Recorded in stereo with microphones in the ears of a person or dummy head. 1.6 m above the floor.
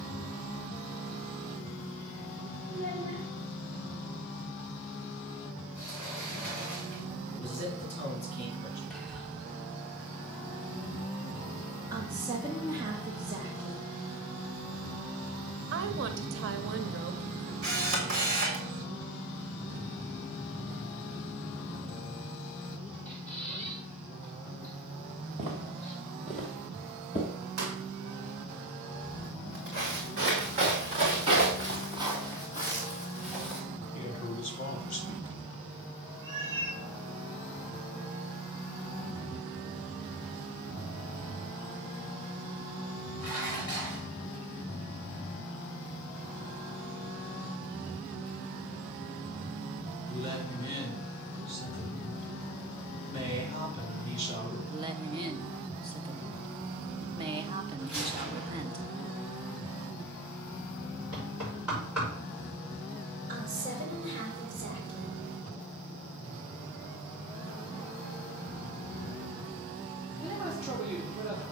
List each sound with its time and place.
2.7 s a child speaking: 35° right (ahead or behind), 1.0 m
5.8 s a sliding door: 15° left (ahead or behind), 3.5 m
7.3 s a man speaking: 35° left (ahead or behind), 3 m
8.9 s whispering: centre (ahead or behind), 2 m
11.9 s a woman speaking: 20° right (ahead or behind), 1.3 m
15.7 s a woman speaking: 70° right (ahead or behind), 0.8 m
17.6 s a camera shutter: 50° right (ahead or behind), 3.5 m
23.1 s a squeak: 5° left (ahead or behind), 2 m
25.4 s footsteps: 35° right (ahead or behind), 1.9 m; by 27.3 s 30° left (ahead or behind), 2 m
27.6 s a pop: 60° right (ahead or behind), 1.9 m
28.9 s footsteps: 45° right (ahead or behind), 4 m; by 33.6 s 5° right (ahead or behind), 2 m
33.9 s a man speaking: 40° left (ahead or behind), 1.8 m
36.2 s a cat meowing: 35° right (ahead or behind), 2.5 m
43.2 s dishes clattering: 25° left (ahead or behind), 5.5 m
50.1 s a woman speaking: 30° left (ahead or behind), 5.5 m
54.7 s a woman speaking: 30° right (ahead or behind), 0.9 m
57.9 s a gunshot: centre (ahead or behind), 6 m
61.1 s knocking: 5° right (ahead or behind), 5.5 m
63.3 s a woman speaking: 45° right (ahead or behind), 4 m
70.2 s a man speaking: 20° right (ahead or behind), 3.5 m